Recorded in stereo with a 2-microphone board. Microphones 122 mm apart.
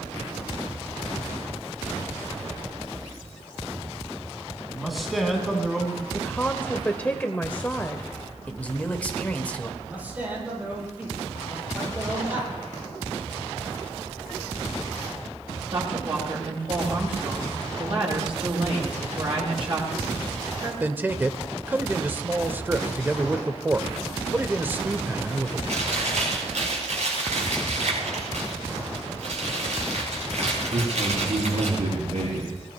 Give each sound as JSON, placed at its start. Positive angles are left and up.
{"t": 4.7, "sound": "a man speaking", "side_deg": 0, "distance_m": 3.5}
{"t": 6.1, "sound": "a woman speaking", "side_deg": 15, "distance_m": 1.0}
{"t": 8.5, "sound": "a man speaking", "side_deg": 15, "distance_m": 1.6}
{"t": 9.8, "sound": "a man speaking", "side_deg": -15, "distance_m": 9.5}
{"t": 15.7, "sound": "a woman speaking", "side_deg": -45, "distance_m": 8.0}
{"t": 20.8, "sound": "a man speaking", "side_deg": -15, "distance_m": 1.0}
{"t": 25.7, "sound": "chewing", "side_deg": -75, "distance_m": 8.5}
{"t": 30.7, "sound": "a man speaking", "side_deg": -85, "distance_m": 6.5}